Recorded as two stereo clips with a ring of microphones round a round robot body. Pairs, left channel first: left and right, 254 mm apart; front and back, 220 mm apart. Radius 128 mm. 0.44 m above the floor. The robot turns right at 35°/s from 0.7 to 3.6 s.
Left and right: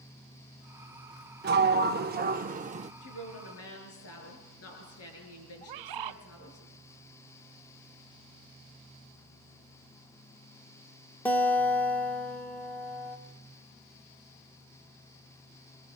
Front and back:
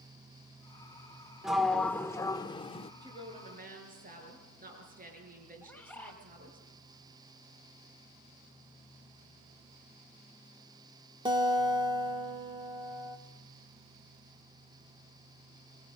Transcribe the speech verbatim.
She wrote on a man's salad, notwithstanding the invention of side salads.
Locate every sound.
1.4 s a sliding door: 95° right, 0.6 m; by 2.9 s 45° right, 0.6 m
3.0 s a woman speaking: 105° left, 6.5 m; by 6.6 s 130° left, 6.5 m
5.6 s a bird: 85° right, 0.5 m
11.2 s a guitar: 165° left, 1.4 m